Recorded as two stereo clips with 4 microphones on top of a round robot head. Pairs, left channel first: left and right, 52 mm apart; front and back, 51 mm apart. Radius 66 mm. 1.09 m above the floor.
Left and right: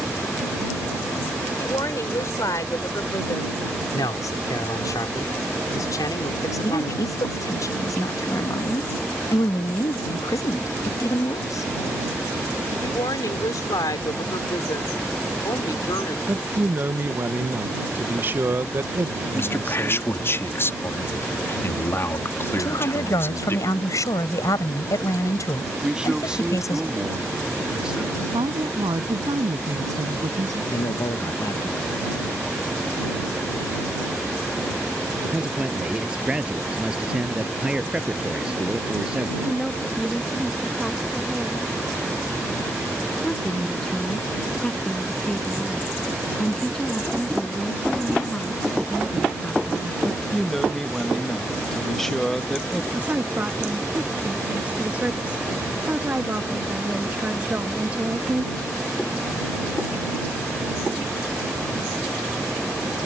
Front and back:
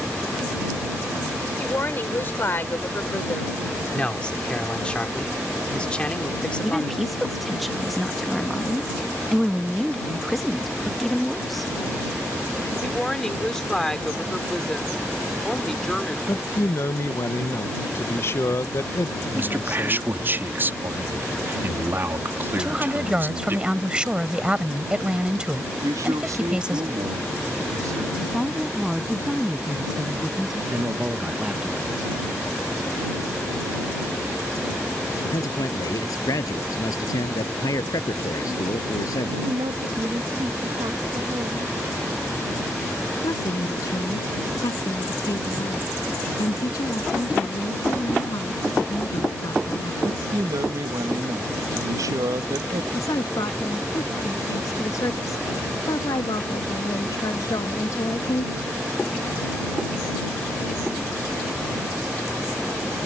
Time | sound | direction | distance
1.6 | a woman speaking | 50° left | ?
3.9 | a man speaking | 70° left | ?
6.6 | a woman speaking | 90° left | ?
12.8 | a woman speaking | 80° left | ?
16.3 | a man speaking | 40° right | ?
19.4 | a man speaking | 130° left | ?
22.6 | a woman speaking | 105° left | ?
25.8 | a man speaking | 165° right | ?
28.1 | a woman speaking | 95° right | ?
30.7 | a man speaking | 105° left | ?
35.3 | a man speaking | 15° right | ?
39.5 | a woman speaking | straight behind | ?
43.2 | a woman speaking | 15° left | ?
50.0 | a man speaking | 175° left | ?
52.9 | a woman speaking | 20° right | ?